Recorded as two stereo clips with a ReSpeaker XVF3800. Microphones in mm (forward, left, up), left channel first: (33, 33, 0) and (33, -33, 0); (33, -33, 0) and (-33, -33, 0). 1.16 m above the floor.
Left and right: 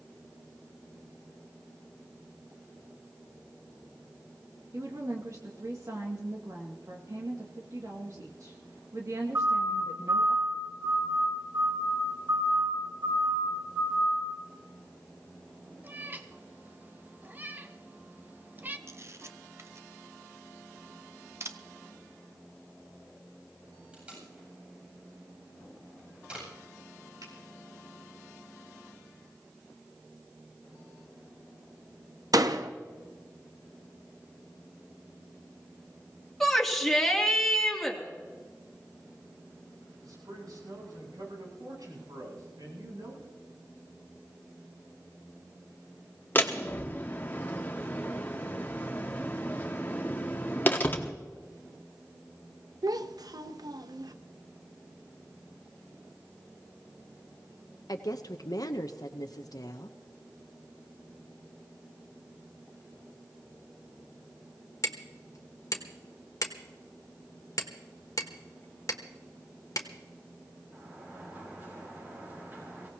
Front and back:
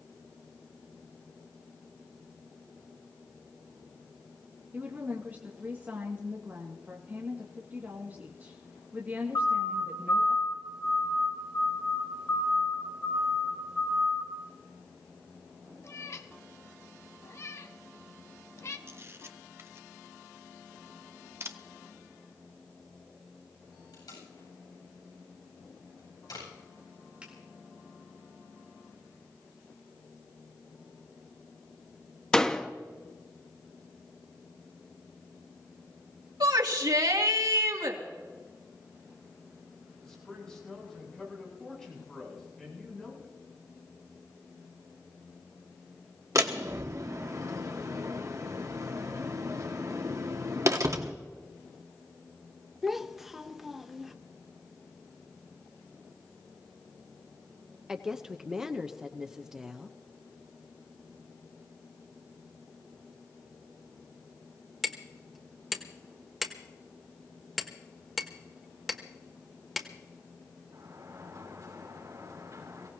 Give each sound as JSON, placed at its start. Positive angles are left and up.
{"t": 4.7, "sound": "a woman speaking", "azimuth_deg": -115, "distance_m": 2.0}
{"t": 9.3, "sound": "a siren", "azimuth_deg": -40, "distance_m": 2.0}
{"t": 15.8, "sound": "a cat meowing", "azimuth_deg": -35, "distance_m": 1.0}
{"t": 18.9, "sound": "a camera shutter", "azimuth_deg": -130, "distance_m": 0.8}
{"t": 23.9, "sound": "tape being pulled", "azimuth_deg": -20, "distance_m": 8.5}
{"t": 27.2, "sound": "a finger snap", "azimuth_deg": -105, "distance_m": 4.0}
{"t": 32.3, "sound": "a door slam", "azimuth_deg": -80, "distance_m": 0.8}
{"t": 36.4, "sound": "a shout", "azimuth_deg": 175, "distance_m": 2.5}
{"t": 40.0, "sound": "a man speaking", "azimuth_deg": -80, "distance_m": 8.5}
{"t": 46.4, "sound": "a door slam", "azimuth_deg": 150, "distance_m": 1.3}
{"t": 52.8, "sound": "a child speaking", "azimuth_deg": -90, "distance_m": 0.9}
{"t": 57.9, "sound": "a woman speaking", "azimuth_deg": 100, "distance_m": 0.8}
{"t": 64.8, "sound": "hammering", "azimuth_deg": 95, "distance_m": 1.3}
{"t": 70.7, "sound": "a sliding door", "azimuth_deg": -145, "distance_m": 5.0}